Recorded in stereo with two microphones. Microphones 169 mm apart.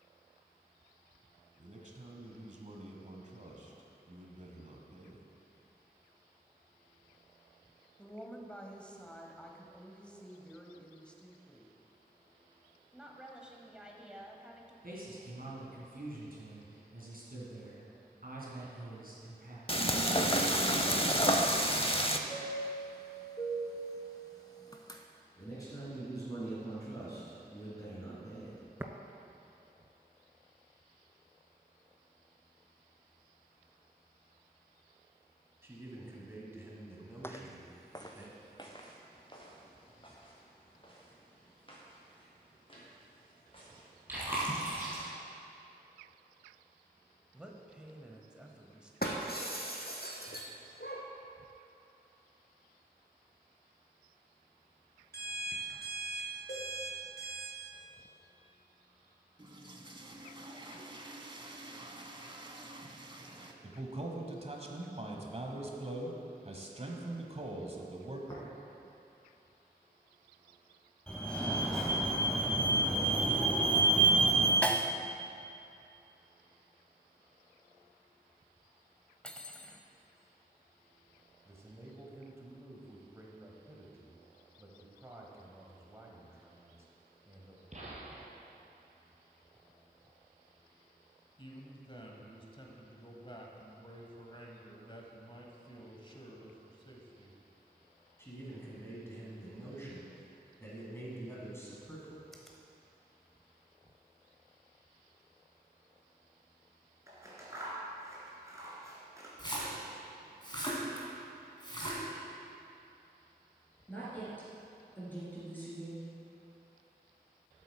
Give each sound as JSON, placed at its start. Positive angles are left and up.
{"t": 1.6, "sound": "a man speaking", "side_deg": -45, "distance_m": 1.3}
{"t": 8.0, "sound": "a woman speaking", "side_deg": 5, "distance_m": 1.1}
{"t": 12.9, "sound": "a woman speaking", "side_deg": -5, "distance_m": 1.2}
{"t": 14.8, "sound": "a man speaking", "side_deg": -60, "distance_m": 3.0}
{"t": 19.7, "sound": "frying", "side_deg": 35, "distance_m": 0.6}
{"t": 22.3, "sound": "a chime", "side_deg": 25, "distance_m": 0.9}
{"t": 25.4, "sound": "a man speaking", "side_deg": 20, "distance_m": 4.0}
{"t": 28.8, "sound": "tapping", "side_deg": -15, "distance_m": 0.8}
{"t": 35.6, "sound": "a man speaking", "side_deg": -15, "distance_m": 1.9}
{"t": 37.2, "sound": "footsteps", "side_deg": 15, "distance_m": 0.5}
{"t": 44.1, "sound": "chewing", "side_deg": -10, "distance_m": 2.5}
{"t": 47.3, "sound": "a man speaking", "side_deg": -5, "distance_m": 0.9}
{"t": 49.0, "sound": "breaking glass", "side_deg": 65, "distance_m": 1.4}
{"t": 55.1, "sound": "an alarm clock", "side_deg": -75, "distance_m": 2.0}
{"t": 56.5, "sound": "a cowbell", "side_deg": 55, "distance_m": 1.8}
{"t": 59.4, "sound": "a toilet flushing", "side_deg": -30, "distance_m": 0.8}
{"t": 63.6, "sound": "a man speaking", "side_deg": -40, "distance_m": 1.3}
{"t": 68.3, "sound": "tapping", "side_deg": 25, "distance_m": 2.5}
{"t": 71.1, "sound": "a fire alarm", "side_deg": 5, "distance_m": 2.5}
{"t": 74.6, "sound": "a snare drum", "side_deg": 10, "distance_m": 0.6}
{"t": 79.2, "sound": "cutlery clinking", "side_deg": 5, "distance_m": 0.7}
{"t": 81.5, "sound": "a man speaking", "side_deg": -15, "distance_m": 1.1}
{"t": 87.7, "sound": "a gunshot", "side_deg": -45, "distance_m": 2.5}
{"t": 91.4, "sound": "a man speaking", "side_deg": 30, "distance_m": 1.3}
{"t": 98.2, "sound": "a man speaking", "side_deg": 15, "distance_m": 2.5}
{"t": 102.3, "sound": "a finger snap", "side_deg": 0, "distance_m": 1.2}
{"t": 107.1, "sound": "scissors", "side_deg": -15, "distance_m": 2.0}
{"t": 109.4, "sound": "a splash", "side_deg": 25, "distance_m": 2.0}
{"t": 113.9, "sound": "a woman speaking", "side_deg": 10, "distance_m": 3.5}